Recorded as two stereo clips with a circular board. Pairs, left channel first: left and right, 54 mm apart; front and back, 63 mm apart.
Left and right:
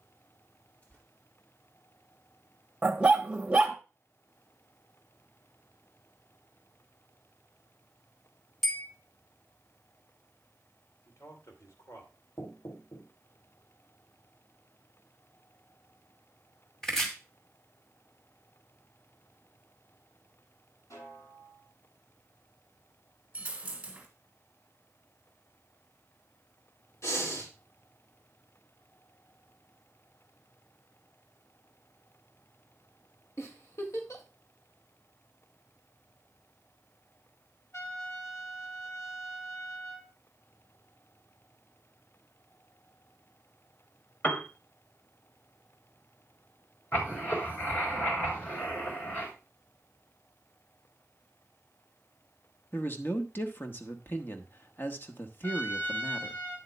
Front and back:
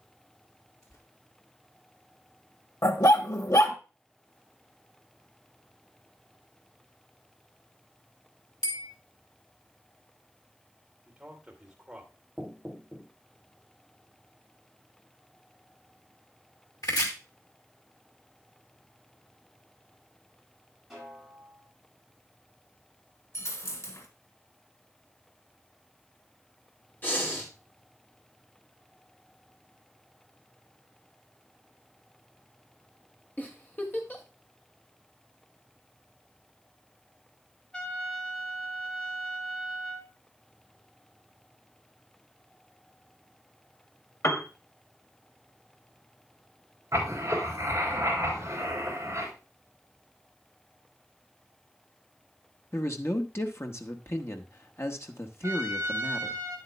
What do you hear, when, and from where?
0.8 s tearing paper: 30° left, 5 m
2.8 s a dog barking: 20° right, 1.3 m
8.6 s a bell: 5° left, 2.5 m
11.1 s a man speaking: 105° left, 2.5 m
12.4 s knocking: 100° left, 2.5 m
16.8 s chopping: 5° left, 2 m
20.9 s a snare drum: 90° left, 7 m
23.3 s a dropped coin: 30° right, 1.8 m
27.0 s breathing: 60° left, 2 m
33.4 s a giggle: 65° left, 1.6 m
37.7 s a trumpet: 75° left, 1.9 m
44.2 s a piano: 35° left, 2.0 m
46.9 s writing: 140° left, 4 m
52.7 s a man speaking: 45° left, 1.1 m
55.4 s a trumpet: 135° left, 4 m